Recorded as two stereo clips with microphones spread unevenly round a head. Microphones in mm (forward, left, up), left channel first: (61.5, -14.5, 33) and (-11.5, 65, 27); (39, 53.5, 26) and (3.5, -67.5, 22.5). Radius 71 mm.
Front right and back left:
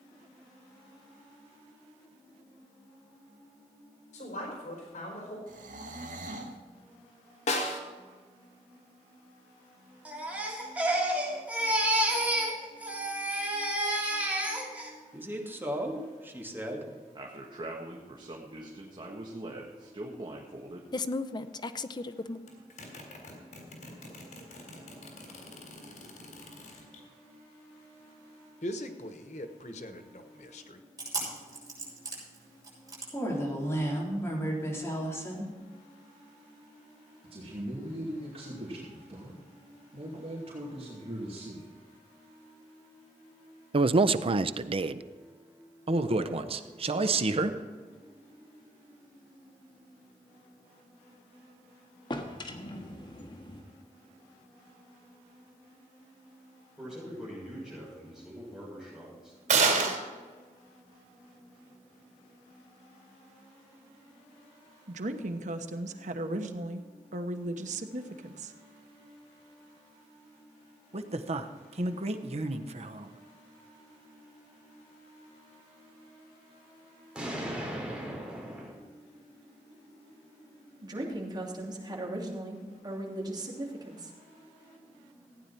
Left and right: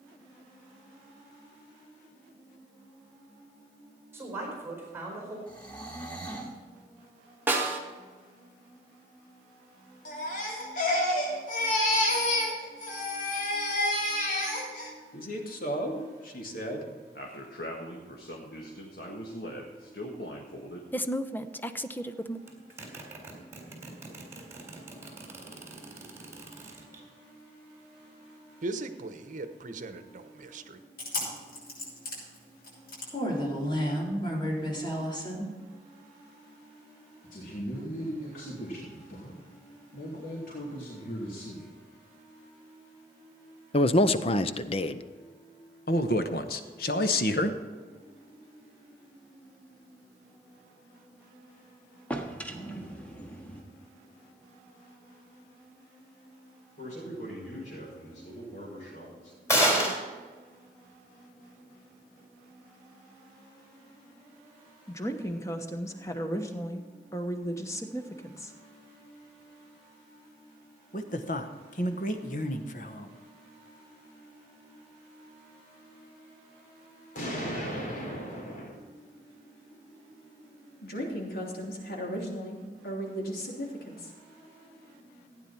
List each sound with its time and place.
4.1 s a man speaking: 35° right, 4.5 m
5.5 s snoring: 150° left, 1.6 m
7.5 s a snare drum: 30° right, 2 m
10.1 s a baby crying: 55° left, 3 m
15.1 s a man speaking: 60° left, 2.5 m
17.1 s a man speaking: 85° left, 1.5 m
20.9 s a woman speaking: straight ahead, 0.7 m
22.5 s a zipper: 35° right, 3.5 m
28.6 s a man speaking: 80° right, 1.1 m
31.0 s chewing: 75° left, 6 m
33.1 s a woman speaking: 20° left, 4 m
37.2 s a man speaking: 100° left, 3 m
43.7 s a man speaking: 110° left, 0.6 m
45.9 s a man speaking: 100° left, 0.9 m
52.1 s a drawer: 5° right, 1.4 m
56.8 s a man speaking: 45° left, 6.5 m
59.5 s a gunshot: 145° left, 3.5 m
64.9 s a woman speaking: 145° left, 1.1 m
70.9 s a man speaking: 105° left, 1.1 m
77.2 s an explosion: 50° left, 4 m
80.8 s a woman speaking: 80° left, 3 m